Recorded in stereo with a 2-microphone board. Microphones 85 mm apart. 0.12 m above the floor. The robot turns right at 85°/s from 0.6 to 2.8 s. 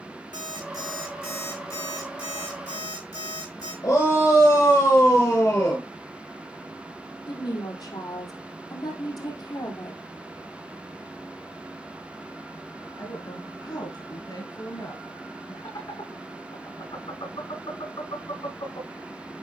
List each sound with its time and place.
0.3 s an alarm clock: 60° right, 5.5 m; by 3.7 s 125° left, 5.5 m
3.8 s a shout: 45° left (ahead or behind), 2 m
7.3 s a woman speaking: 60° left (ahead or behind), 3.5 m
13.0 s a woman speaking: 55° left (ahead or behind), 2.5 m
15.6 s laughter: 80° left, 6 m